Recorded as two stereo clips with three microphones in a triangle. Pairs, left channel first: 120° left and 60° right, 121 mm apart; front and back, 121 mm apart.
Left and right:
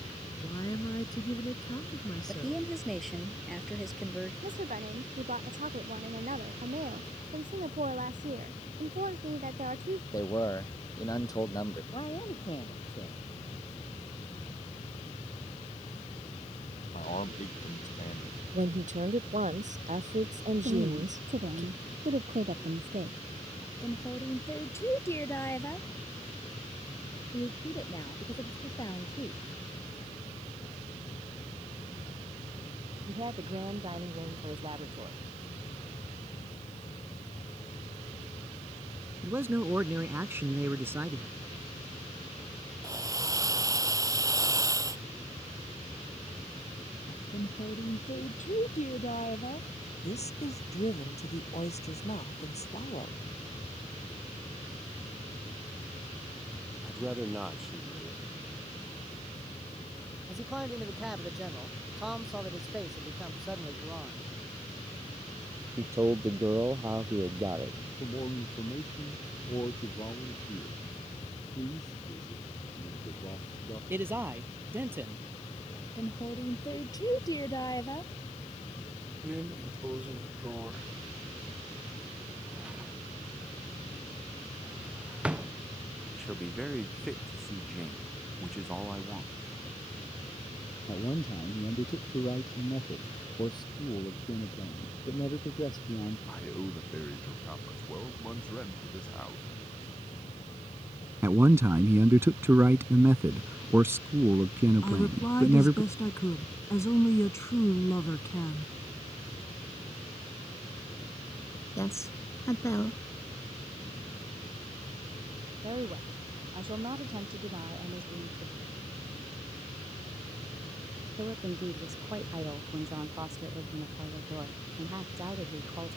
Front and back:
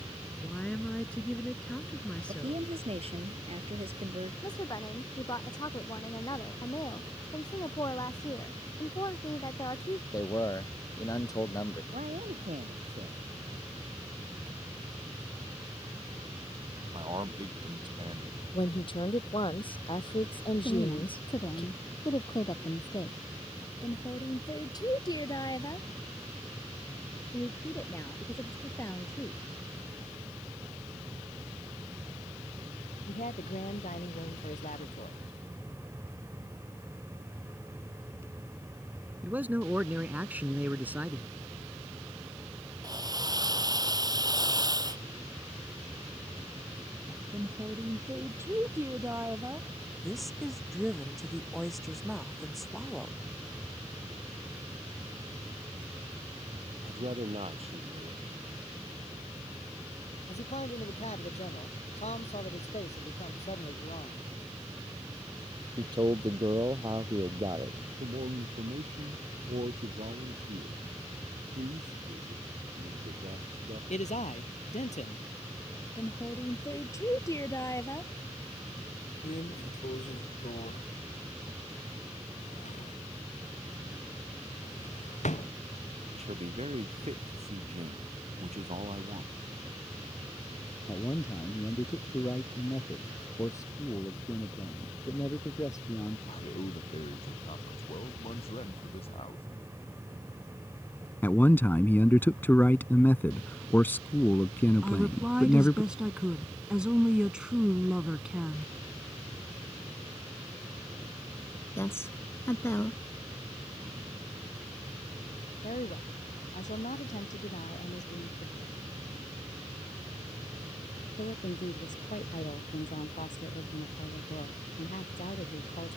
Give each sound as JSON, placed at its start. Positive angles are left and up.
{"t": 0.4, "sound": "a woman speaking", "azimuth_deg": 75}
{"t": 2.3, "sound": "a woman speaking", "azimuth_deg": -150}
{"t": 4.4, "sound": "a woman speaking", "azimuth_deg": -60}
{"t": 10.1, "sound": "a man speaking", "azimuth_deg": 60}
{"t": 11.9, "sound": "a man speaking", "azimuth_deg": 165}
{"t": 16.9, "sound": "a man speaking", "azimuth_deg": 130}
{"t": 18.5, "sound": "a woman speaking", "azimuth_deg": -45}
{"t": 20.6, "sound": "a woman speaking", "azimuth_deg": -55}
{"t": 23.6, "sound": "a woman speaking", "azimuth_deg": 55}
{"t": 27.3, "sound": "a woman speaking", "azimuth_deg": 65}
{"t": 33.1, "sound": "a woman speaking", "azimuth_deg": -10}
{"t": 39.2, "sound": "a man speaking", "azimuth_deg": -115}
{"t": 42.8, "sound": "a hiss", "azimuth_deg": -125}
{"t": 47.1, "sound": "a woman speaking", "azimuth_deg": 110}
{"t": 50.0, "sound": "a woman speaking", "azimuth_deg": 90}
{"t": 56.8, "sound": "a man speaking", "azimuth_deg": -150}
{"t": 60.3, "sound": "a man speaking", "azimuth_deg": 25}
{"t": 65.8, "sound": "a man speaking", "azimuth_deg": -130}
{"t": 68.0, "sound": "a man speaking", "azimuth_deg": 175}
{"t": 73.9, "sound": "a man speaking", "azimuth_deg": 10}
{"t": 75.7, "sound": "a woman speaking", "azimuth_deg": 65}
{"t": 79.2, "sound": "a drawer", "azimuth_deg": 20}
{"t": 86.1, "sound": "a man speaking", "azimuth_deg": -150}
{"t": 90.9, "sound": "a man speaking", "azimuth_deg": 65}
{"t": 96.3, "sound": "a man speaking", "azimuth_deg": 40}
{"t": 101.2, "sound": "a man speaking", "azimuth_deg": -40}
{"t": 104.8, "sound": "a woman speaking", "azimuth_deg": 105}
{"t": 111.8, "sound": "a woman speaking", "azimuth_deg": 60}
{"t": 115.6, "sound": "a woman speaking", "azimuth_deg": -15}
{"t": 121.2, "sound": "a woman speaking", "azimuth_deg": 0}